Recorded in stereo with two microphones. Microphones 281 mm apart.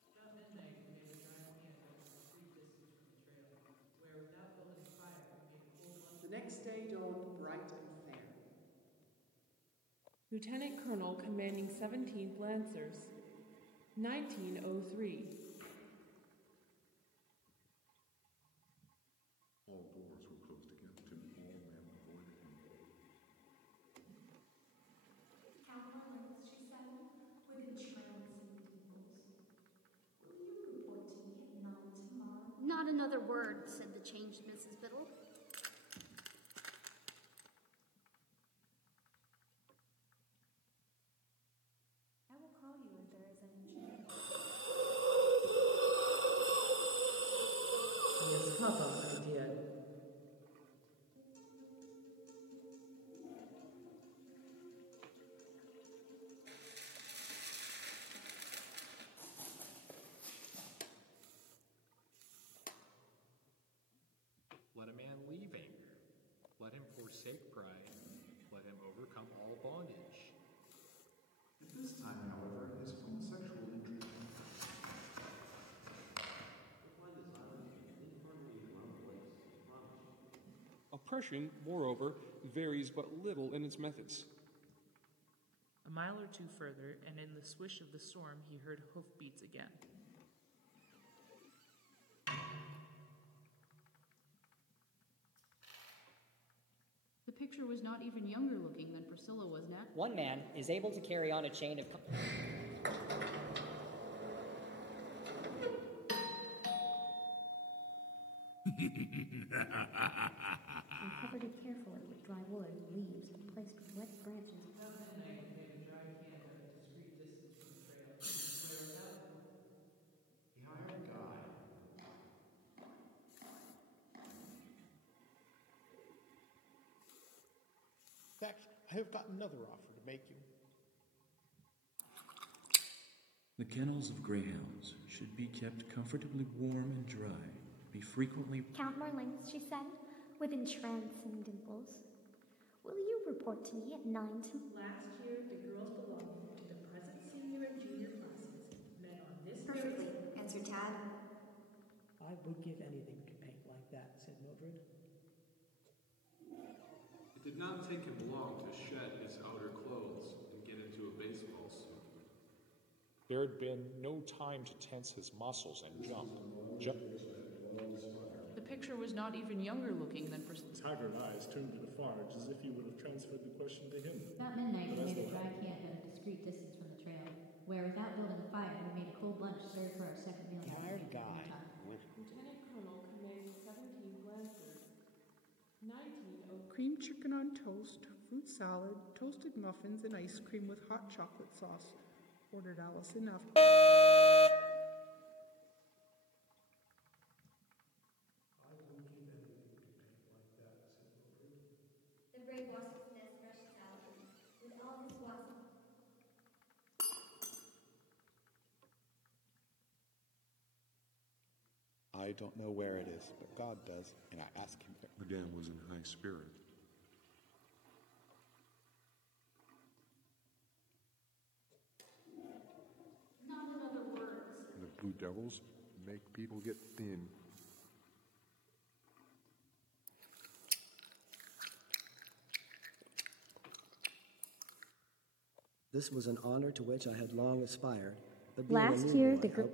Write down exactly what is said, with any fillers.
Around midnight, we made a giant candle three distance from the trail, where, without building a fire, we made a cold lunch. The next day dawned bright and fair. Lieutenant Colonel commanding seventeenth Lancers, nineteen oh three. All doors were closed again to all men avoided him. Captain Lance, she said, with entrancing dimples. Will you report to me at nine tomorrow? Not another word, said the changed Missus Biddle. I will call you if there is any change. Yes, Papa, my dear. Let a man leave anger. Let him forsake pride. Let him overcome all bondage. At this time, however, his homosexual interest. Oppression, moreover, varies but little in its methods. A mile or two further, and in the swish of the storm, he heard hoofbeats again. The picture was not even younger looking than Priscilla was now. One man is able to carry on a chain of... Com- and covered it carefully with dry wood, leaves, and placed with wet branches. About midnight, we made a dry camp at a discreet distance from the trail. He hired a guide. Thax, I have got another offer to make you. The kennels of greyhounds should be kept comfortably warm and dry. Be frequently... Count Marlanx, she said, with entrancing dimples. Will you report to me at nine to... Last year, the girls belonging to the present senior and junior classes met on this... Perfectly, day. Answered Tad. I would give anything to paint like that, said Mildred. It did not take him long to shed his outer clothes and get into a baseball suit. There had been no time to tense his muscles and jump. Jump. The picture was not even younger looking than... Pers- his haggard eyes turned to the forge as if he would have transferred the question to him. About midnight, we made a dry camp at a discreet distance from the trail, where, without building a fire, we made a cold lunch served for our second meal. Hired guy. Lieutenant Colonel commanding seventeenth Lancers, nineteen oh... Cream chicken on toast, fruit salad, toasted muffins, and ice cream with hot chocolate sauce, ordered Allison after... I don't know where it is, but God does, and I ask him. Madame was in high spirit. Not another word. The blue devils make people get thin. This was an honor to which I had long aspired. But last year, the group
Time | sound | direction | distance
0.1 | a woman speaking | 55° right (ahead or behind) | 7.5 m
6.2 | a woman speaking | 45° right (ahead or behind) | 3.5 m
10.3 | a woman speaking | 30° right (ahead or behind) | 1.8 m
15.6 | a cupboard door | 55° left (ahead or behind) | 8 m
19.7 | a man speaking | 55° left (ahead or behind) | 2 m
25.6 | a woman speaking | 85° right | 10 m
32.6 | a woman speaking | 55° right (ahead or behind) | 1.4 m
35.4 | keys jangling | 50° right (ahead or behind) | 1.1 m
42.3 | a woman speaking | 10° right (ahead or behind) | 3.5 m
44.1 | a hiss | 45° right (ahead or behind) | 1.1 m
48.2 | a woman speaking | 45° right (ahead or behind) | 2.5 m
51.1 | a guitar | 55° right (ahead or behind) | 6 m
56.5 | dishes clattering | 40° right (ahead or behind) | 2.5 m
59.2 | running footsteps | 5° left (ahead or behind) | 4 m
60.8 | a drawer | 30° left (ahead or behind) | 1.3 m
64.8 | a man speaking | 75° right (ahead or behind) | 1.2 m
71.6 | a man speaking | 75° left (ahead or behind) | 5.5 m
74.0 | footsteps | 65° right (ahead or behind) | 3.5 m
76.8 | a man speaking | 65° right (ahead or behind) | 4.5 m
80.9 | a man speaking | 25° right (ahead or behind) | 0.6 m
85.8 | a woman speaking | 50° right (ahead or behind) | 0.8 m
92.3 | a snare drum | 55° left (ahead or behind) | 4 m
95.4 | a dropped coin | 60° right (ahead or behind) | 4 m
97.3 | a woman speaking | 80° left | 0.8 m
100.0 | a man speaking | 25° right (ahead or behind) | 1.0 m
102.1 | a sliding door | 40° right (ahead or behind) | 1.9 m
106.1 | a doorbell | 55° right (ahead or behind) | 2.5 m
108.7 | laughter | 60° left (ahead or behind) | 0.7 m
111.0 | a woman speaking | 10° left (ahead or behind) | 3 m
114.8 | a woman speaking | 65° right (ahead or behind) | 7 m
118.2 | laughter | 60° left (ahead or behind) | 1.6 m
120.5 | a man speaking | 85° right | 6.5 m
122.0 | chopping | 30° right (ahead or behind) | 9 m
128.4 | a man speaking | 25° left (ahead or behind) | 0.8 m
132.0 | chewing | 80° right | 0.9 m
133.6 | a man speaking | 40° right (ahead or behind) | 1.1 m
138.7 | a woman speaking | 5° left (ahead or behind) | 1.8 m
144.7 | a woman speaking | 40° right (ahead or behind) | 6 m
149.7 | a woman speaking | 75° left (ahead or behind) | 3.5 m
152.2 | a man speaking | 30° left (ahead or behind) | 1.4 m
157.3 | a man speaking | 70° left (ahead or behind) | 3.5 m
163.3 | a man speaking | 20° right (ahead or behind) | 0.8 m
165.9 | a man speaking | 85° left | 9 m
168.6 | a woman speaking | centre (ahead or behind) | 2 m
170.7 | a man speaking | 50° right (ahead or behind) | 2 m
174.4 | a woman speaking | 70° right (ahead or behind) | 2.0 m
180.6 | a man speaking | 25° left (ahead or behind) | 1.1 m
182.2 | a woman speaking | 15° left (ahead or behind) | 2.5 m
186.7 | a woman speaking | 40° left (ahead or behind) | 0.9 m
193.6 | an alarm | 20° left (ahead or behind) | 0.5 m
198.6 | a man speaking | 60° left (ahead or behind) | 6 m
202.3 | a woman speaking | 30° left (ahead or behind) | 7 m
207.0 | breaking glass | 10° right (ahead or behind) | 2.0 m
212.1 | a man speaking | 25° left (ahead or behind) | 0.6 m
215.2 | a man speaking | 55° right (ahead or behind) | 0.6 m
222.0 | a drawer | 30° right (ahead or behind) | 5 m
223.4 | a woman speaking | 80° left | 7 m
224.8 | a man speaking | 5° right (ahead or behind) | 0.6 m
230.1 | chewing | 30° right (ahead or behind) | 0.7 m
235.9 | a man speaking | 65° right (ahead or behind) | 0.5 m
238.7 | a woman speaking | 10° right (ahead or behind) | 0.5 m